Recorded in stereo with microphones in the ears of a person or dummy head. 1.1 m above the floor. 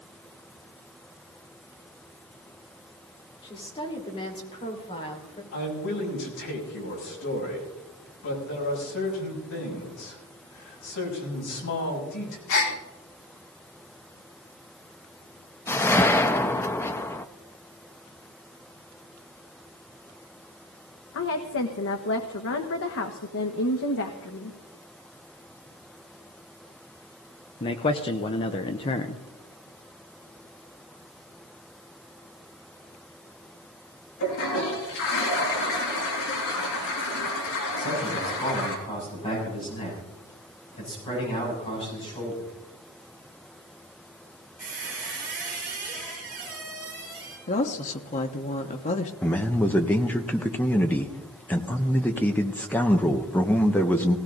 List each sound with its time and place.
3.4 s a woman speaking: 20° left (ahead or behind), 3.5 m; by 5.4 s 25° left (ahead or behind), 4.5 m
5.5 s a man speaking: 60° left (ahead or behind), 6.5 m
12.5 s a gasp: 75° left (ahead or behind), 5 m
15.7 s a whoosh: 10° left (ahead or behind), 0.5 m
21.1 s a woman speaking: 65° left (ahead or behind), 1.2 m
27.6 s a man speaking: 30° left (ahead or behind), 0.8 m
34.2 s a toilet flushing: 65° left (ahead or behind), 4.5 m
37.8 s a man speaking: 25° left (ahead or behind), 7.5 m
44.6 s a squeak: 10° right (ahead or behind), 6.5 m
47.5 s a woman speaking: 35° left (ahead or behind), 0.9 m
49.2 s a man speaking: 10° left (ahead or behind), 1.1 m